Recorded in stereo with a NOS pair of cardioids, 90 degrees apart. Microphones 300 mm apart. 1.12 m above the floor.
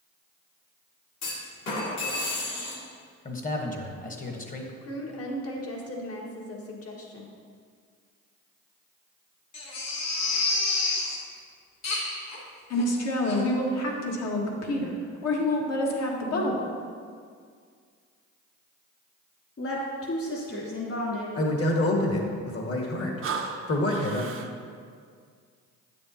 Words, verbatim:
From Stavanger, I steered a straight... Crude, undigested masses of suggestion. And Estrella, we will have to tell Uncle Peter, or he won't let us have the boat. Left two sisters in bondage. I went down to open it with a light heart. For what, Hera?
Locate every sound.
1.2 s a clunk: 65° left, 2 m
3.2 s a man speaking: 30° left, 1.2 m
4.8 s a woman speaking: 55° left, 1.5 m
9.5 s a baby crying: 60° left, 2 m
12.7 s a woman speaking: 60° left, 1.5 m
19.6 s a woman speaking: 50° left, 3 m
21.4 s a man speaking: 50° left, 1.7 m
23.2 s breathing: 45° right, 0.6 m